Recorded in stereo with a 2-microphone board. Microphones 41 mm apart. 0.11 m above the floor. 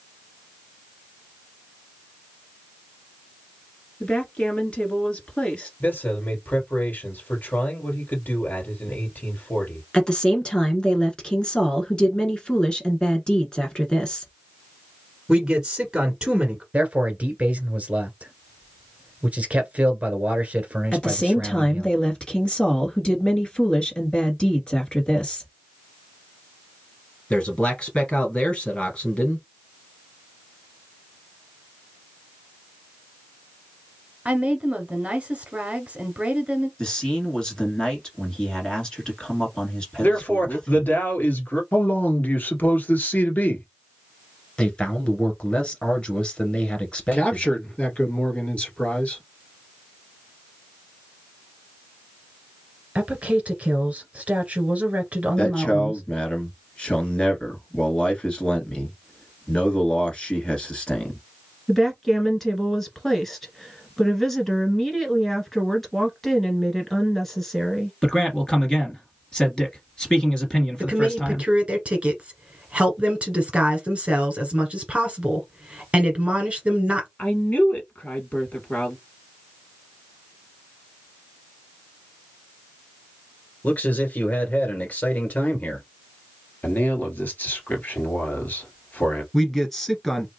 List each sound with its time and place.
4.0 s a woman speaking: 30° left (ahead or behind), 1.7 m
5.8 s a man speaking: 45° left (ahead or behind), 2.0 m
9.9 s a woman speaking: 20° left (ahead or behind), 1.2 m
15.3 s a man speaking: 15° right (ahead or behind), 1.6 m
16.7 s a man speaking: 35° right (ahead or behind), 1.3 m
20.9 s a woman speaking: 25° left (ahead or behind), 2 m
27.3 s a man speaking: 25° left (ahead or behind), 2 m
34.2 s a woman speaking: 30° right (ahead or behind), 1.2 m
36.8 s a man speaking: 20° left (ahead or behind), 1.8 m
40.0 s a man speaking: 45° left (ahead or behind), 1.9 m
41.7 s a man speaking: 45° left (ahead or behind), 1.5 m
44.6 s a man speaking: 25° left (ahead or behind), 1.5 m
47.1 s a man speaking: 30° left (ahead or behind), 1.6 m
53.0 s a woman speaking: 35° right (ahead or behind), 1.5 m
55.4 s a man speaking: 25° left (ahead or behind), 1.5 m
61.7 s a woman speaking: 5° left (ahead or behind), 1.4 m
68.0 s a man speaking: 15° left (ahead or behind), 2 m
70.8 s a woman speaking: 30° right (ahead or behind), 1.6 m
77.2 s a woman speaking: 40° left (ahead or behind), 2 m
83.6 s a man speaking: 40° left (ahead or behind), 1.6 m
86.6 s a man speaking: 45° left (ahead or behind), 1.7 m
89.3 s a man speaking: 5° left (ahead or behind), 1.2 m